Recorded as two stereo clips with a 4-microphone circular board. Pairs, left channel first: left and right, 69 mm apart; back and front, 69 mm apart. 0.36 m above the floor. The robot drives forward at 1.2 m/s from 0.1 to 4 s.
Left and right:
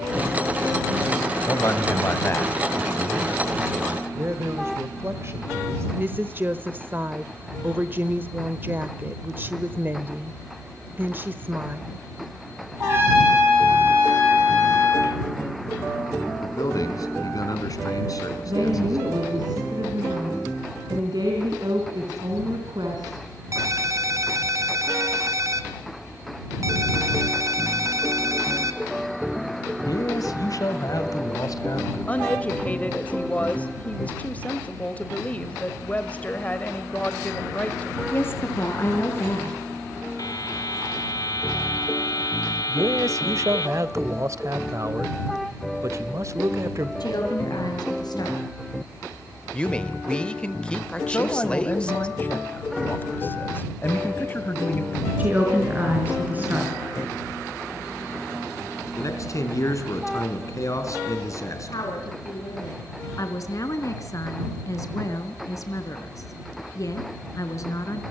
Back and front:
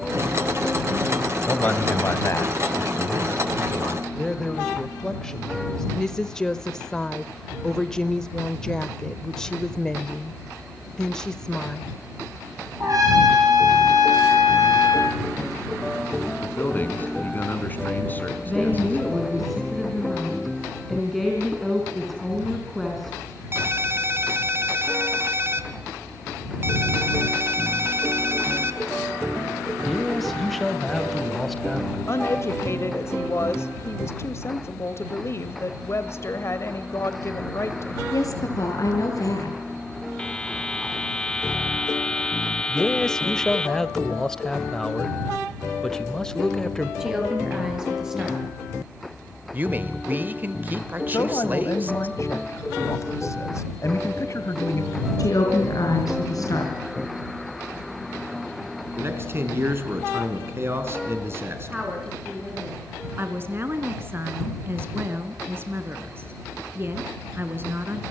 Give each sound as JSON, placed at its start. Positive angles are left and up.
{"t": 1.5, "sound": "a man speaking", "azimuth_deg": 120, "distance_m": 2.0}
{"t": 4.2, "sound": "a man speaking", "azimuth_deg": -105, "distance_m": 1.8}
{"t": 6.0, "sound": "a woman speaking", "azimuth_deg": -110, "distance_m": 1.1}
{"t": 12.8, "sound": "a trumpet", "azimuth_deg": -30, "distance_m": 9.5}
{"t": 16.4, "sound": "a man speaking", "azimuth_deg": 120, "distance_m": 4.0}
{"t": 18.4, "sound": "a woman speaking", "azimuth_deg": -90, "distance_m": 5.0}
{"t": 23.5, "sound": "a ringtone", "azimuth_deg": -50, "distance_m": 2.5}
{"t": 29.8, "sound": "a man speaking", "azimuth_deg": 95, "distance_m": 2.5}
{"t": 32.1, "sound": "a woman speaking", "azimuth_deg": 155, "distance_m": 1.6}
{"t": 38.1, "sound": "a woman speaking", "azimuth_deg": 150, "distance_m": 7.0}
{"t": 40.2, "sound": "a buzzer", "azimuth_deg": 105, "distance_m": 1.1}
{"t": 42.7, "sound": "a man speaking", "azimuth_deg": -100, "distance_m": 1.2}
{"t": 47.0, "sound": "a woman speaking", "azimuth_deg": 80, "distance_m": 8.0}
{"t": 49.5, "sound": "a man speaking", "azimuth_deg": 30, "distance_m": 1.4}
{"t": 51.1, "sound": "a man speaking", "azimuth_deg": 150, "distance_m": 2.0}
{"t": 55.2, "sound": "a woman speaking", "azimuth_deg": -155, "distance_m": 5.0}
{"t": 59.0, "sound": "a man speaking", "azimuth_deg": 55, "distance_m": 4.0}
{"t": 61.7, "sound": "a woman speaking", "azimuth_deg": 80, "distance_m": 5.0}
{"t": 63.2, "sound": "a woman speaking", "azimuth_deg": 55, "distance_m": 4.0}